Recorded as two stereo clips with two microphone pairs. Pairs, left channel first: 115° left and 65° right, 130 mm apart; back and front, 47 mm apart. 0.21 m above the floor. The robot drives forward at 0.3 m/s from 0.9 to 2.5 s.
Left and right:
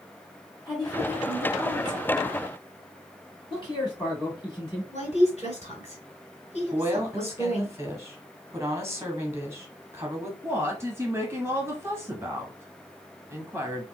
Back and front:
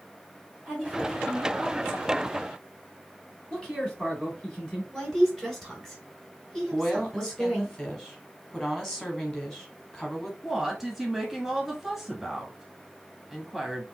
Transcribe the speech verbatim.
Have you forgotten your cards? Look here, Spargo, he continued. Why these dress togs? He Boil and skin wearing... the fish. Put on a serving dish. Cover with... What is he making all the fuss about? Inquired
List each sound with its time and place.
0.7 s a woman speaking: 60° left, 2.0 m; by 2.1 s 75° left, 1.9 m
3.5 s a man speaking: 110° left, 2.0 m
4.9 s a woman speaking: 95° left, 2 m
6.7 s a woman speaking: 110° right, 1.1 m
10.4 s a woman speaking: 70° right, 1.0 m